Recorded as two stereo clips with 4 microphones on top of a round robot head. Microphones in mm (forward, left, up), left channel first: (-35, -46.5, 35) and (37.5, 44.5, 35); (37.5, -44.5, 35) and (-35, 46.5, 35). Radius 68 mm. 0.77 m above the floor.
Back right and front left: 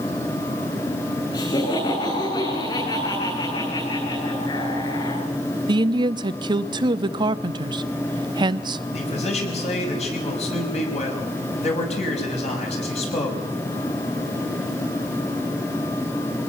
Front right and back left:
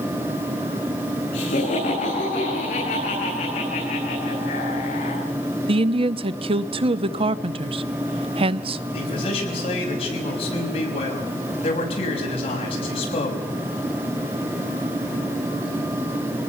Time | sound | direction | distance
1.3 | laughter | 75° right | 10 m
5.7 | a woman speaking | 95° left | 0.8 m
8.9 | a man speaking | 95° right | 5.5 m